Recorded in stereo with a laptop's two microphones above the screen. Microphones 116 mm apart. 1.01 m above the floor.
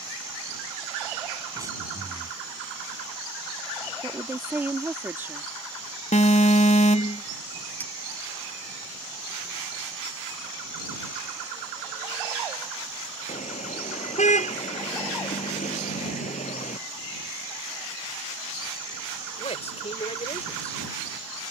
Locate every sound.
1.6 s breathing: 30° right (ahead or behind)
4.0 s a woman speaking: 15° right (ahead or behind)
6.1 s an alarm: 75° left (ahead or behind)
7.8 s a clink: 15° left (ahead or behind)
13.3 s a car horn: 80° left
19.4 s a man speaking: 60° left (ahead or behind)